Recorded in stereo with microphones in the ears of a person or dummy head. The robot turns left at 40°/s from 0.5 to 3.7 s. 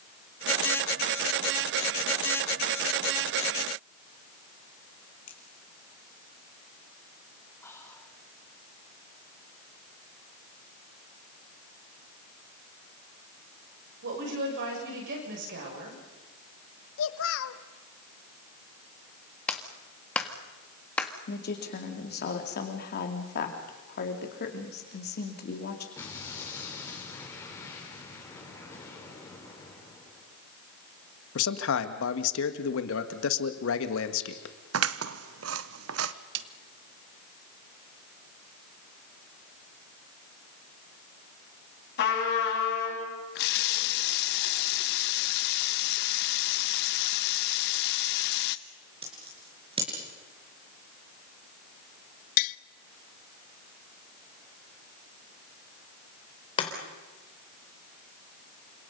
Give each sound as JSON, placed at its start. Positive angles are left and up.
{"t": 5.3, "sound": "a finger snap", "side_deg": 40, "distance_m": 3.5}
{"t": 7.6, "sound": "whispering", "side_deg": 15, "distance_m": 3.5}
{"t": 14.0, "sound": "a woman speaking", "side_deg": -60, "distance_m": 7.0}
{"t": 17.0, "sound": "a child speaking", "side_deg": 75, "distance_m": 1.1}
{"t": 19.5, "sound": "a clap", "side_deg": 5, "distance_m": 1.9}
{"t": 21.3, "sound": "a woman speaking", "side_deg": 55, "distance_m": 3.5}
{"t": 26.0, "sound": "an explosion", "side_deg": 15, "distance_m": 5.5}
{"t": 31.4, "sound": "a man speaking", "side_deg": 75, "distance_m": 1.8}
{"t": 34.7, "sound": "scissors", "side_deg": -70, "distance_m": 1.0}
{"t": 36.4, "sound": "a snare drum", "side_deg": -65, "distance_m": 1.2}
{"t": 42.0, "sound": "a trumpet", "side_deg": 60, "distance_m": 6.5}
{"t": 43.4, "sound": "a running tap", "side_deg": 60, "distance_m": 0.9}
{"t": 49.0, "sound": "scissors", "side_deg": -30, "distance_m": 5.0}
{"t": 52.4, "sound": "tapping", "side_deg": 45, "distance_m": 0.6}
{"t": 56.6, "sound": "chopping", "side_deg": 30, "distance_m": 3.5}